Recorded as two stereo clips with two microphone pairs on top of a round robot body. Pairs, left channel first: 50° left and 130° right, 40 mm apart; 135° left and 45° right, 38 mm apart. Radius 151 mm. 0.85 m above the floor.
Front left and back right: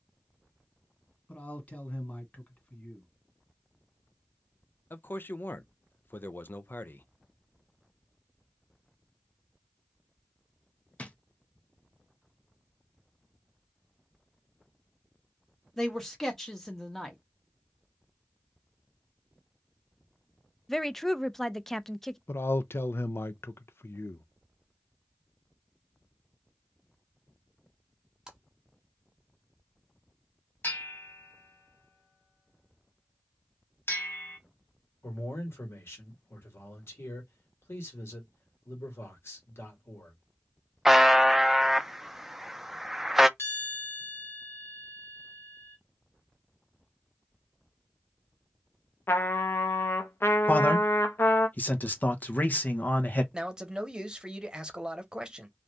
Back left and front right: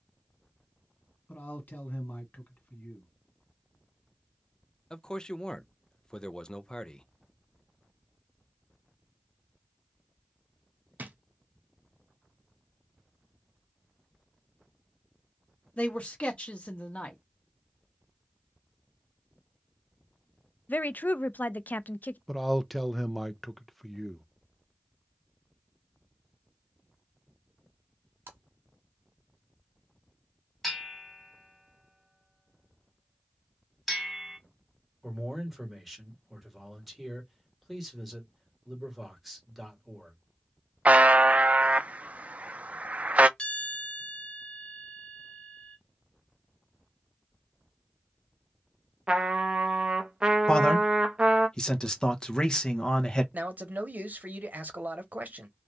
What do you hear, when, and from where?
1.3 s a man speaking: 100° left, 1.9 m
4.9 s a man speaking: 70° left, 0.6 m
11.0 s a drawer: 10° right, 0.6 m
15.8 s a man speaking: 130° left, 1.1 m
20.7 s a woman speaking: 135° left, 0.5 m
22.3 s a man speaking: 45° left, 0.5 m
28.3 s a splash: 55° right, 0.6 m
30.6 s a bell: 45° left, 1.8 m
35.0 s a man speaking: 40° left, 1.5 m
40.9 s a buzzer: 55° right, 0.6 m
43.4 s a bell: 70° left, 1.4 m
49.1 s a trumpet: 20° left, 0.6 m
50.5 s a man speaking: 75° left, 1.1 m
53.3 s a man speaking: 70° right, 1.1 m